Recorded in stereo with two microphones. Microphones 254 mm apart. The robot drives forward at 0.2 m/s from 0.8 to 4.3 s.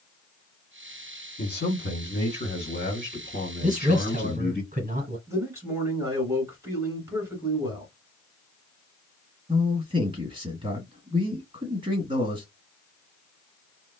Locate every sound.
1.4 s a man speaking: 35° left (ahead or behind), 1.8 m; by 4.6 s 40° left (ahead or behind), 1.7 m
3.6 s a man speaking: 30° right (ahead or behind), 1.3 m
5.3 s a man speaking: 10° right (ahead or behind), 1.7 m
9.5 s a man speaking: 20° right (ahead or behind), 2 m